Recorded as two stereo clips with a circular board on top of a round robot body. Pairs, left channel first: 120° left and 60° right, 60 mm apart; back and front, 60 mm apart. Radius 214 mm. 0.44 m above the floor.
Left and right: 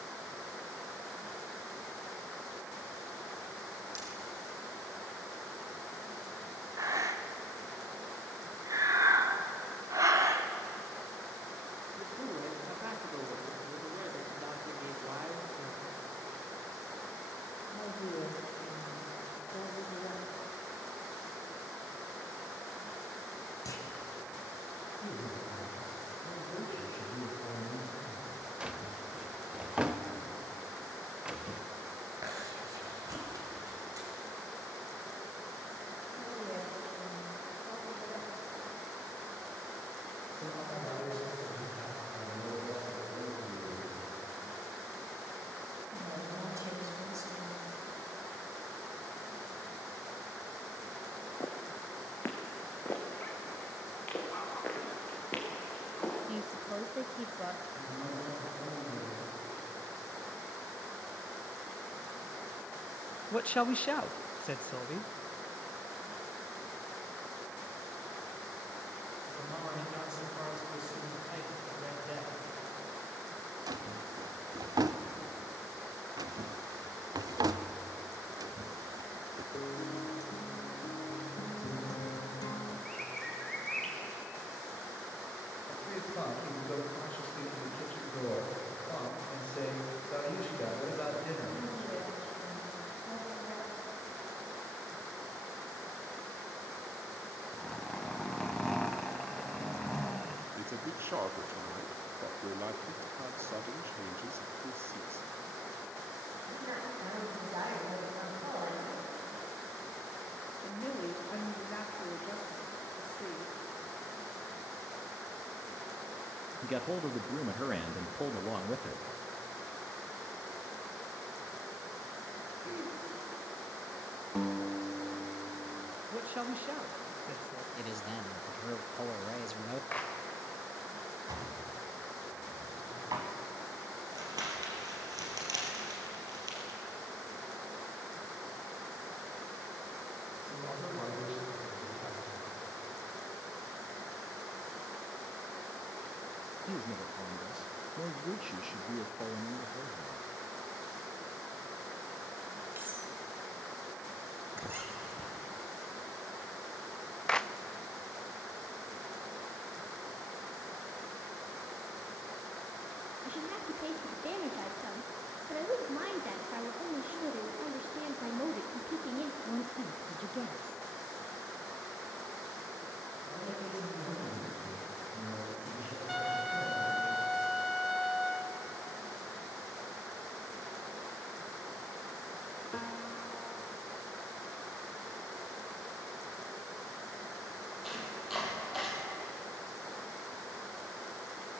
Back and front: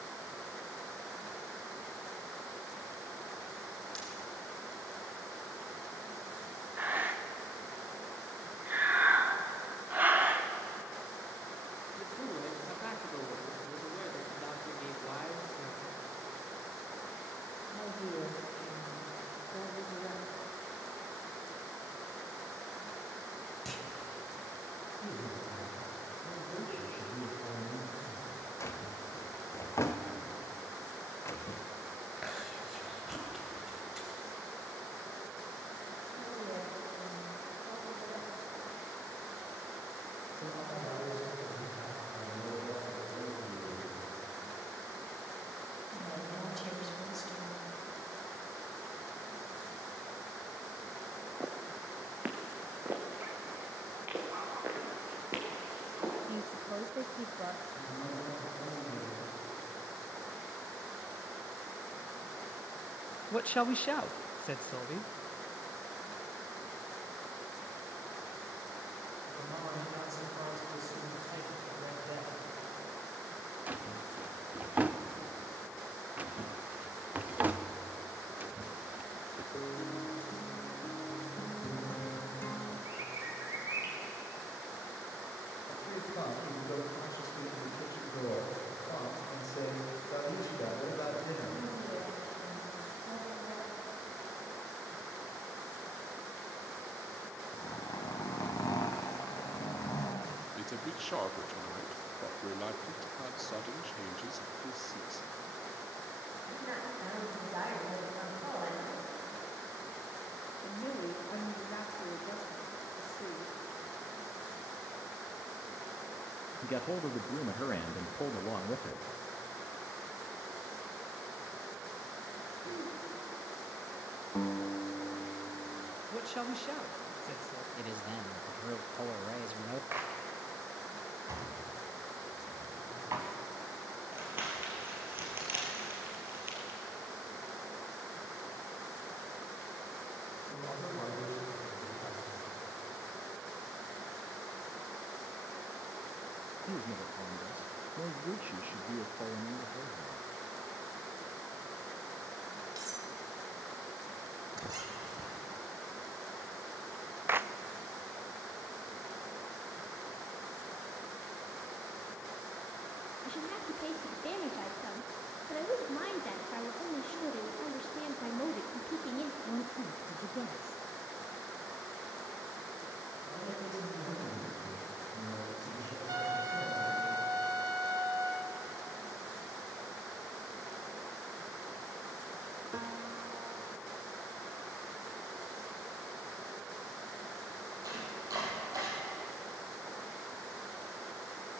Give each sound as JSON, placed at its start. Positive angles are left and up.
{"t": 4.0, "sound": "breaking glass", "azimuth_deg": -100, "distance_m": 5.0}
{"t": 6.8, "sound": "breathing", "azimuth_deg": -55, "distance_m": 1.6}
{"t": 12.0, "sound": "a man speaking", "azimuth_deg": -105, "distance_m": 2.0}
{"t": 17.7, "sound": "a woman speaking", "azimuth_deg": 110, "distance_m": 1.7}
{"t": 23.6, "sound": "a clunk", "azimuth_deg": 95, "distance_m": 2.5}
{"t": 25.0, "sound": "a man speaking", "azimuth_deg": 125, "distance_m": 3.5}
{"t": 28.6, "sound": "a drawer", "azimuth_deg": -135, "distance_m": 0.9}
{"t": 32.2, "sound": "chewing", "azimuth_deg": -80, "distance_m": 3.5}
{"t": 36.1, "sound": "a woman speaking", "azimuth_deg": 20, "distance_m": 2.5}
{"t": 40.3, "sound": "a man speaking", "azimuth_deg": 35, "distance_m": 10.0}
{"t": 42.1, "sound": "a man speaking", "azimuth_deg": -70, "distance_m": 9.0}
{"t": 45.9, "sound": "a woman speaking", "azimuth_deg": -95, "distance_m": 4.0}
{"t": 51.4, "sound": "footsteps", "azimuth_deg": 75, "distance_m": 1.1}
{"t": 56.3, "sound": "a woman speaking", "azimuth_deg": 10, "distance_m": 0.8}
{"t": 57.8, "sound": "a man speaking", "azimuth_deg": -110, "distance_m": 7.0}
{"t": 63.3, "sound": "a man speaking", "azimuth_deg": 150, "distance_m": 0.7}
{"t": 69.3, "sound": "a man speaking", "azimuth_deg": 15, "distance_m": 4.0}
{"t": 73.7, "sound": "a drawer", "azimuth_deg": -65, "distance_m": 0.6}
{"t": 79.5, "sound": "a guitar", "azimuth_deg": 125, "distance_m": 1.3}
{"t": 82.8, "sound": "a bird", "azimuth_deg": 35, "distance_m": 2.5}
{"t": 85.7, "sound": "a man speaking", "azimuth_deg": -175, "distance_m": 3.5}
{"t": 91.5, "sound": "a woman speaking", "azimuth_deg": 20, "distance_m": 9.0}
{"t": 97.5, "sound": "a zipper", "azimuth_deg": -160, "distance_m": 0.8}
{"t": 100.5, "sound": "a man speaking", "azimuth_deg": -90, "distance_m": 1.3}
{"t": 106.5, "sound": "a woman speaking", "azimuth_deg": -50, "distance_m": 4.5}
{"t": 110.6, "sound": "a woman speaking", "azimuth_deg": 170, "distance_m": 1.7}
{"t": 116.6, "sound": "a man speaking", "azimuth_deg": -140, "distance_m": 0.9}
{"t": 122.6, "sound": "throat clearing", "azimuth_deg": 0, "distance_m": 1.4}
{"t": 124.3, "sound": "a guitar", "azimuth_deg": -145, "distance_m": 1.0}
{"t": 126.1, "sound": "a man speaking", "azimuth_deg": -80, "distance_m": 1.3}
{"t": 127.8, "sound": "a man speaking", "azimuth_deg": 40, "distance_m": 0.8}
{"t": 129.9, "sound": "a clap", "azimuth_deg": 55, "distance_m": 2.0}
{"t": 131.3, "sound": "a drawer", "azimuth_deg": -40, "distance_m": 1.7}
{"t": 134.1, "sound": "crumpling", "azimuth_deg": -55, "distance_m": 3.5}
{"t": 140.4, "sound": "a man speaking", "azimuth_deg": -130, "distance_m": 5.0}
{"t": 146.7, "sound": "a man speaking", "azimuth_deg": 5, "distance_m": 0.8}
{"t": 152.8, "sound": "cutlery clinking", "azimuth_deg": -5, "distance_m": 1.7}
{"t": 154.6, "sound": "a squeak", "azimuth_deg": -5, "distance_m": 1.3}
{"t": 157.3, "sound": "a clap", "azimuth_deg": 45, "distance_m": 0.7}
{"t": 163.2, "sound": "a woman speaking", "azimuth_deg": -110, "distance_m": 1.3}
{"t": 169.4, "sound": "a woman speaking", "azimuth_deg": -175, "distance_m": 1.2}
{"t": 173.3, "sound": "a man speaking", "azimuth_deg": 0, "distance_m": 6.5}
{"t": 176.1, "sound": "a trumpet", "azimuth_deg": 25, "distance_m": 1.7}
{"t": 182.7, "sound": "a piano", "azimuth_deg": 45, "distance_m": 0.9}
{"t": 187.8, "sound": "chopping", "azimuth_deg": 25, "distance_m": 5.0}